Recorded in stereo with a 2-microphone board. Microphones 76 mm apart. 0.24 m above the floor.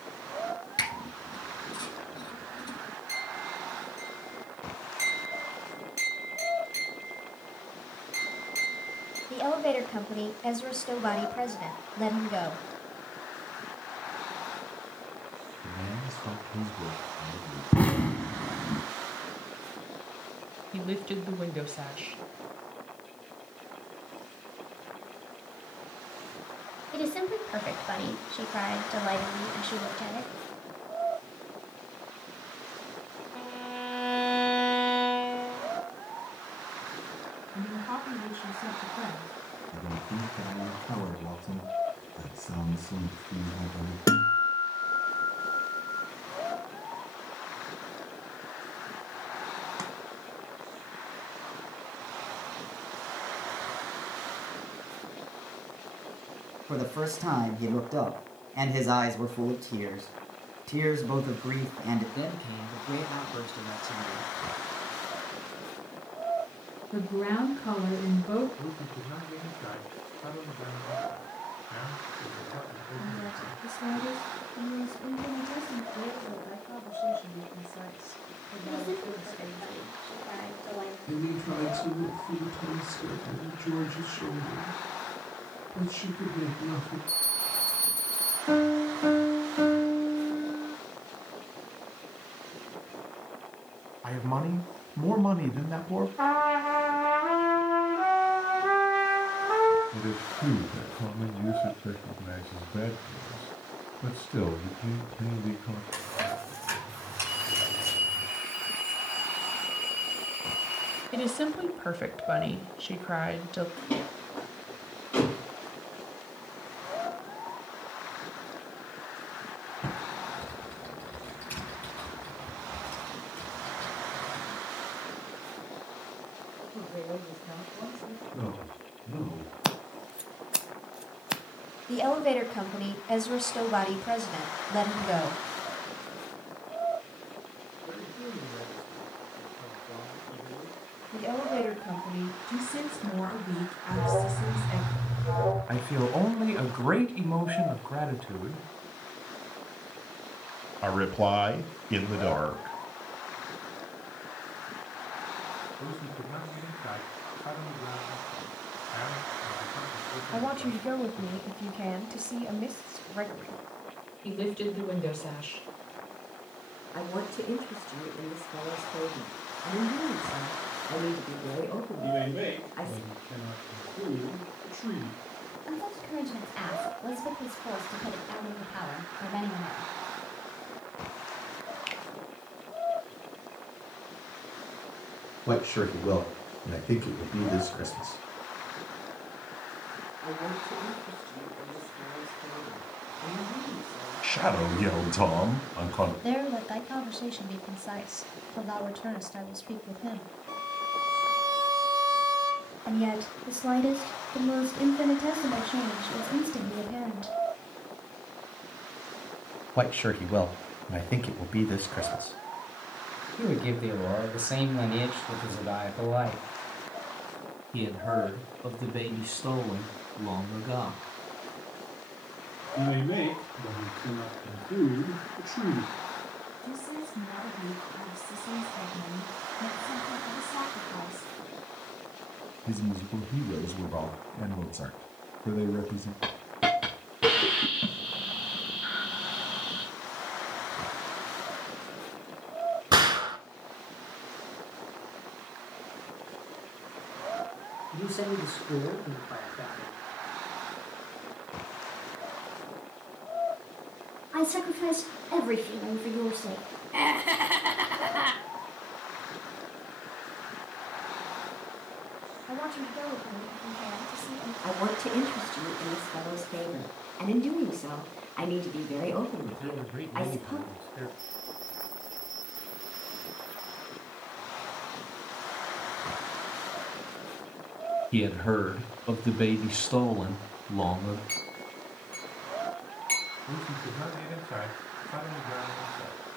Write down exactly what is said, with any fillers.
The elevator company, Ezra Stowbody president, let him go. The man stopped his work on the roof. He lifted the window sash. It is simply perfect, Bunny, she cried delightedly as she looked at it. And in a happy way she said to Fred, I don't think that I will tell her, Watson. That sounds seemed to be my Bunny. For the first time, he looked up, and his eyes were full of tears. Tears both of grief and then came a great outburst of activity. The ground color in both... Lucy could not get inside. Following the ground color. Now, she was out and the slightest, the most infinitesimal waves of that conversation be concise. She cried delightedly. Amy tried to look through the telescope on George's shoulder. But she could make nothing. I have money, more money than that poor. It is true that common usage recognizes bad things, but still you can't plainly comprehend. It is simply perfect, Bunny, she cried. Del- No, no. The elevator company, Ezra Stowbody president, let him go. The elevator company, two cents more a week out of Sicily's egg. I feel only a great emotion of gratitude. A reply in the dark. Lucy could not get inside. I want you to go with me, if you can, to see a Missus Gregory. He lifted the window sash. I want to interest you in this fellow's clothing. And in doing so, I need to be very open. You may make, I but you cannot conclude a treaty. On such encouragements asked, Elizabeth was forced to put it out of her power, preventing her. Quite sure he will. And I think it will be this Christmas. I want to interest you in this fellow's clothing. Shadow, yelled Tom, unconscious. There, let thy conversation be concise. Till thou returnest, I will speak with him. And yet, the slightest, the most infinitesimal change is instantly apparent. Quite sure he will, and I think it will be this Christmas. He would give the Aurora the same lineage with the zodiacal light. He had heard of the baby stolen long ago. You may make, but you cannot conclude, a treaty. Just as not a week out of Sicily's headman meant something of a sacrifice. His musical heroes were Bach and Mozart, for they represent... You send me to school in the firefighter. I sacrifice every feeling for your sake. I want you to go with me if you can to see him. I want to interest you in this fellow's favor, and in doing so, I need to be very open with you. I suppose. He had heard of the baby stolen long ago. Lucy could not get inside, sat on the ground outside.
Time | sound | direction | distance
0.8 | a squeak | 75° left (ahead or behind) | 1.5 m
3.1 | a clink | 45° right (ahead or behind) | 4.5 m
9.3 | a woman speaking | 10° left (ahead or behind) | 0.9 m
15.6 | a man speaking | 45° right (ahead or behind) | 1.5 m
17.7 | an explosion | 20° left (ahead or behind) | 0.9 m
20.7 | a woman speaking | 15° right (ahead or behind) | 0.9 m
26.9 | a woman speaking | 15° left (ahead or behind) | 1.4 m
33.4 | a violin | 15° left (ahead or behind) | 1.9 m
37.5 | a woman speaking | 30° right (ahead or behind) | 2.5 m
39.7 | a man speaking | 50° left (ahead or behind) | 2.5 m
44.1 | a guitar | 50° left (ahead or behind) | 0.5 m
49.8 | chopping | 50° right (ahead or behind) | 1.1 m
56.7 | a man speaking | 50° right (ahead or behind) | 1.5 m
62.1 | a man speaking | 60° left (ahead or behind) | 2.0 m
66.9 | a woman speaking | 30° left (ahead or behind) | 3.5 m
68.6 | a man speaking | 55° left (ahead or behind) | 2 m
73.0 | a woman speaking | 75° left (ahead or behind) | 3.5 m
75.9 | a woman speaking | 35° left (ahead or behind) | 3 m
78.7 | a woman speaking | 15° left (ahead or behind) | 7 m
81.1 | a woman speaking | 40° left (ahead or behind) | 5.5 m
87.1 | a bell | 25° left (ahead or behind) | 7 m
88.5 | a piano | 40° right (ahead or behind) | 4 m
94.0 | a man speaking | 20° right (ahead or behind) | 1.4 m
96.2 | a trumpet | 15° right (ahead or behind) | 6 m
99.9 | a man speaking | 25° left (ahead or behind) | 1.1 m
105.9 | chewing | 35° right (ahead or behind) | 6.5 m
107.2 | a phone ringing | 15° right (ahead or behind) | 5 m
111.1 | a woman speaking | 5° right (ahead or behind) | 0.9 m
113.8 | a door slam | 25° left (ahead or behind) | 6 m
119.8 | typing on a keyboard | 25° left (ahead or behind) | 7 m
126.7 | a woman speaking | 40° right (ahead or behind) | 5.5 m
128.3 | a man speaking | 5° right (ahead or behind) | 3.5 m
129.6 | scissors | 10° right (ahead or behind) | 0.6 m
131.9 | a woman speaking | 5° left (ahead or behind) | 1.4 m
137.8 | a man speaking | 45° left (ahead or behind) | 4.5 m
141.1 | a woman speaking | 20° left (ahead or behind) | 1.4 m
142.5 | a woman speaking | 10° left (ahead or behind) | 4 m
143.9 | an alarm | 70° right (ahead or behind) | 2 m
145.7 | a man speaking | 20° right (ahead or behind) | 1.1 m
150.8 | a man speaking | 10° right (ahead or behind) | 1.0 m
155.8 | a man speaking | 55° left (ahead or behind) | 2.5 m
160.3 | a woman speaking | 15° right (ahead or behind) | 1.0 m
164.2 | a woman speaking | 10° left (ahead or behind) | 7 m
166.9 | a woman speaking | 35° left (ahead or behind) | 2.5 m
172.0 | a man speaking | 35° right (ahead or behind) | 5.5 m
175.7 | a woman speaking | 5° left (ahead or behind) | 1.5 m
181.9 | a finger snap | 10° left (ahead or behind) | 0.8 m
185.5 | a man speaking | 40° left (ahead or behind) | 3 m
190.2 | a woman speaking | 30° right (ahead or behind) | 4 m
194.2 | a man speaking | 10° left (ahead or behind) | 1.2 m
196.2 | a woman speaking | 10° right (ahead or behind) | 1.2 m
200.5 | a violin | 55° right (ahead or behind) | 1.2 m
202.9 | a woman speaking | 15° right (ahead or behind) | 1.4 m
209.8 | a man speaking | 25° left (ahead or behind) | 0.9 m
213.4 | a man speaking | 20° right (ahead or behind) | 1.5 m
217.7 | a man speaking | 35° right (ahead or behind) | 1.8 m
222.8 | a man speaking | 65° left (ahead or behind) | 5.5 m
226.6 | a woman speaking | 70° left (ahead or behind) | 4.5 m
232.7 | a man speaking | 30° left (ahead or behind) | 1.1 m
236.2 | a hiss | 10° right (ahead or behind) | 4 m
242.9 | a gunshot | 70° right (ahead or behind) | 0.7 m
247.9 | a man speaking | 35° left (ahead or behind) | 3 m
254.3 | a woman speaking | 25° right (ahead or behind) | 4 m
256.9 | laughter | 25° right (ahead or behind) | 1.6 m
262.5 | a woman speaking | 5° right (ahead or behind) | 1.5 m
264.6 | a woman speaking | 10° left (ahead or behind) | 2.5 m
269.6 | a man speaking | 20° right (ahead or behind) | 1.1 m
271.2 | a bell | 55° left (ahead or behind) | 5 m
278.1 | a man speaking | 15° left (ahead or behind) | 1.1 m
281.3 | a clink | 25° left (ahead or behind) | 4 m
283.5 | a man speaking | 25° right (ahead or behind) | 2.5 m